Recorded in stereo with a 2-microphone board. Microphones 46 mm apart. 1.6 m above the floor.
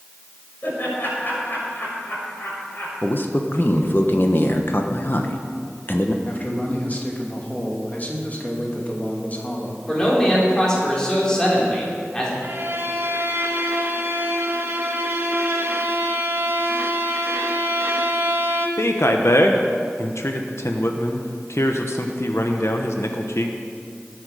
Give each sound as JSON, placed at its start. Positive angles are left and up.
{"t": 0.6, "sound": "laughter", "side_deg": 45, "distance_m": 6.5}
{"t": 3.0, "sound": "a man speaking", "side_deg": 50, "distance_m": 1.0}
{"t": 6.2, "sound": "a man speaking", "side_deg": 35, "distance_m": 2.5}
{"t": 9.9, "sound": "a man speaking", "side_deg": 15, "distance_m": 5.0}
{"t": 12.4, "sound": "a violin", "side_deg": -55, "distance_m": 1.4}
{"t": 18.8, "sound": "a man speaking", "side_deg": 70, "distance_m": 1.0}